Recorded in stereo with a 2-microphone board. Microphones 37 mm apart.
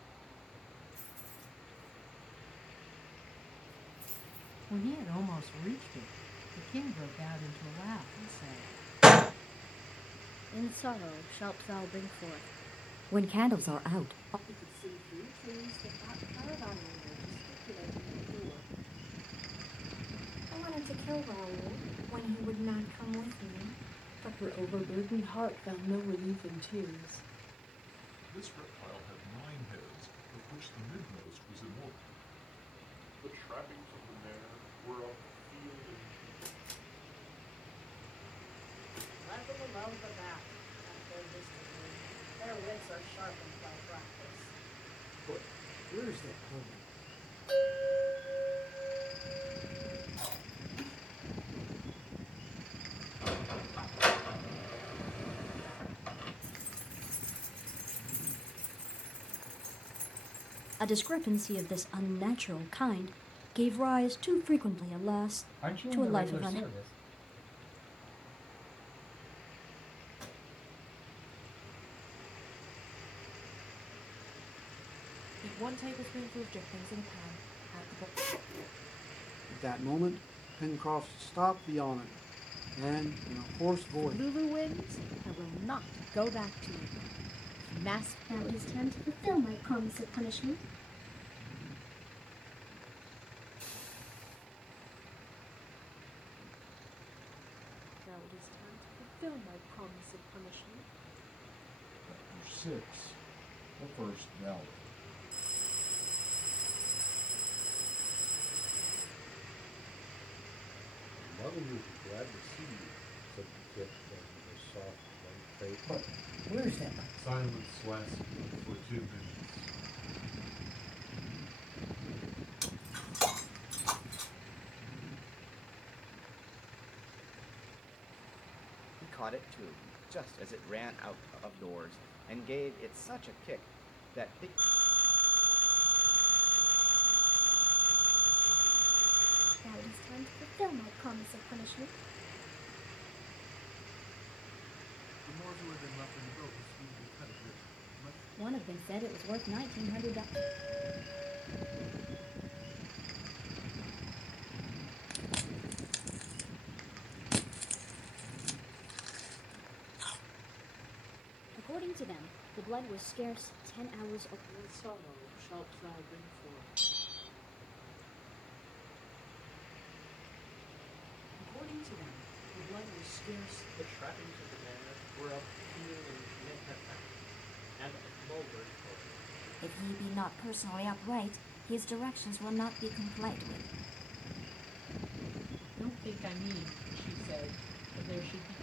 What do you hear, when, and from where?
0.9 s keys jangling: 10° right (ahead or behind), 3 m; by 4.5 s 25° left (ahead or behind), 3.5 m
4.7 s a woman speaking: 30° left (ahead or behind), 1.1 m
9.0 s a gunshot: 20° right (ahead or behind), 0.5 m
10.5 s a woman speaking: 45° left (ahead or behind), 0.7 m
13.1 s a woman speaking: 45° right (ahead or behind), 0.6 m
14.5 s a woman speaking: 5° left (ahead or behind), 2 m
20.5 s a woman speaking: 75° right (ahead or behind), 3 m
24.4 s a woman speaking: 45° left (ahead or behind), 1.4 m
28.3 s a man speaking: 10° left (ahead or behind), 4 m
33.2 s a man speaking: 75° right (ahead or behind), 3 m
36.4 s a camera shutter: 30° left (ahead or behind), 4 m
39.2 s a woman speaking: 10° left (ahead or behind), 5 m
45.2 s a man speaking: 20° right (ahead or behind), 2.5 m
47.5 s a bell: 15° left (ahead or behind), 6 m
50.2 s chewing: 15° left (ahead or behind), 5 m
53.2 s a sliding door: 25° left (ahead or behind), 3 m
56.4 s keys jangling: 30° left (ahead or behind), 1.8 m
60.8 s a woman speaking: 5° right (ahead or behind), 0.8 m
65.6 s a man speaking: 35° left (ahead or behind), 4 m
70.2 s a pop: 5° right (ahead or behind), 3.5 m
75.4 s a woman speaking: 35° right (ahead or behind), 1.2 m
78.2 s a drill: 10° left (ahead or behind), 8 m
79.5 s a man speaking: 5° left (ahead or behind), 0.9 m
83.9 s a woman speaking: 20° left (ahead or behind), 0.8 m
88.3 s a woman speaking: 15° left (ahead or behind), 7.5 m
93.6 s frying: 25° left (ahead or behind), 5 m
98.1 s a woman speaking: 75° right (ahead or behind), 1.6 m
102.1 s a man speaking: 40° right (ahead or behind), 3.5 m
105.3 s a bell: 25° right (ahead or behind), 0.8 m
111.2 s a man speaking: 35° left (ahead or behind), 3.5 m
115.9 s a man speaking: 75° right (ahead or behind), 3 m
117.2 s a man speaking: 10° left (ahead or behind), 4 m
122.6 s breaking glass: 5° right (ahead or behind), 5 m
129.0 s a man speaking: 25° left (ahead or behind), 0.9 m
134.6 s a phone ringing: 65° right (ahead or behind), 3 m
139.6 s a woman speaking: 55° right (ahead or behind), 1.4 m
145.3 s a man speaking: centre (ahead or behind), 7 m
148.4 s a woman speaking: 35° right (ahead or behind), 1.2 m
150.3 s a bell: 20° right (ahead or behind), 1.0 m
155.1 s chewing: 5° left (ahead or behind), 0.9 m
161.6 s a woman speaking: 30° left (ahead or behind), 0.7 m
164.5 s a woman speaking: 10° left (ahead or behind), 2.5 m
166.8 s a bell: 35° right (ahead or behind), 0.6 m
171.4 s a woman speaking: 5° left (ahead or behind), 7.5 m
173.8 s a man speaking: 15° right (ahead or behind), 3 m
179.6 s a woman speaking: 65° left (ahead or behind), 0.9 m
185.8 s a woman speaking: 30° right (ahead or behind), 1.7 m